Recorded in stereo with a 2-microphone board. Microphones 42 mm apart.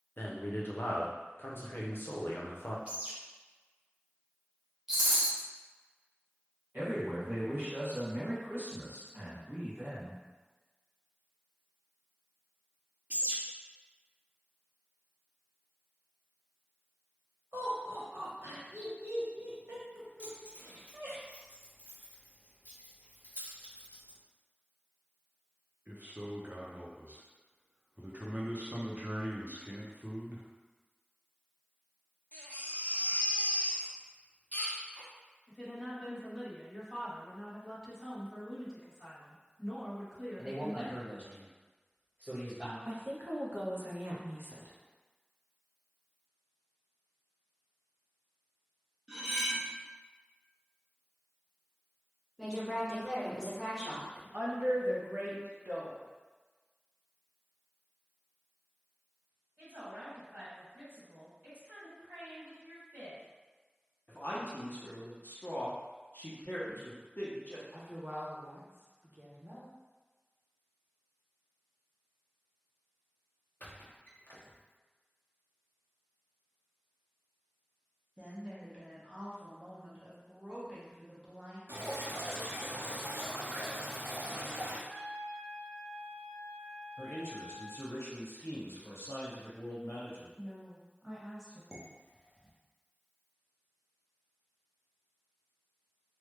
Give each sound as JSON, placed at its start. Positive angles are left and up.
{"t": 0.2, "sound": "a man speaking", "side_deg": 55, "distance_m": 0.6}
{"t": 2.9, "sound": "a bird", "side_deg": -30, "distance_m": 0.6}
{"t": 4.9, "sound": "a rattle", "side_deg": -10, "distance_m": 1.0}
{"t": 6.7, "sound": "a man speaking", "side_deg": -60, "distance_m": 1.8}
{"t": 13.1, "sound": "a bird", "side_deg": -40, "distance_m": 0.7}
{"t": 17.5, "sound": "laughter", "side_deg": -75, "distance_m": 1.1}
{"t": 20.2, "sound": "keys jangling", "side_deg": -50, "distance_m": 1.9}
{"t": 25.9, "sound": "a man speaking", "side_deg": -35, "distance_m": 0.6}
{"t": 32.3, "sound": "a baby crying", "side_deg": 35, "distance_m": 0.7}
{"t": 35.5, "sound": "a woman speaking", "side_deg": 15, "distance_m": 1.2}
{"t": 40.4, "sound": "a man speaking", "side_deg": -50, "distance_m": 1.3}
{"t": 42.9, "sound": "a woman speaking", "side_deg": -60, "distance_m": 0.7}
{"t": 49.1, "sound": "cutlery clinking", "side_deg": -15, "distance_m": 1.0}
{"t": 52.4, "sound": "a woman speaking", "side_deg": -15, "distance_m": 1.6}
{"t": 54.3, "sound": "a woman speaking", "side_deg": -50, "distance_m": 0.7}
{"t": 59.6, "sound": "a woman speaking", "side_deg": -50, "distance_m": 1.9}
{"t": 64.1, "sound": "a man speaking", "side_deg": 45, "distance_m": 0.7}
{"t": 67.7, "sound": "a woman speaking", "side_deg": -65, "distance_m": 0.8}
{"t": 73.6, "sound": "a squeak", "side_deg": 50, "distance_m": 0.6}
{"t": 78.2, "sound": "a woman speaking", "side_deg": -25, "distance_m": 1.2}
{"t": 81.7, "sound": "dripping", "side_deg": -65, "distance_m": 0.7}
{"t": 84.9, "sound": "a trumpet", "side_deg": 50, "distance_m": 1.2}
{"t": 87.0, "sound": "a man speaking", "side_deg": 70, "distance_m": 1.0}
{"t": 90.4, "sound": "a woman speaking", "side_deg": -10, "distance_m": 1.3}
{"t": 91.7, "sound": "dishes clattering", "side_deg": -15, "distance_m": 0.8}